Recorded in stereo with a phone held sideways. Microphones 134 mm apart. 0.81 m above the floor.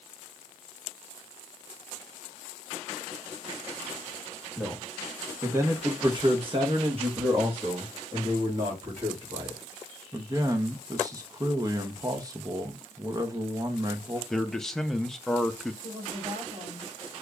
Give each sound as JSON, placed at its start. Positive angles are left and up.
{"t": 4.6, "sound": "a man speaking", "side_deg": -5, "distance_m": 1.2}
{"t": 10.1, "sound": "a man speaking", "side_deg": -25, "distance_m": 0.6}
{"t": 14.3, "sound": "a man speaking", "side_deg": 5, "distance_m": 0.5}
{"t": 15.8, "sound": "a woman speaking", "side_deg": -40, "distance_m": 2.5}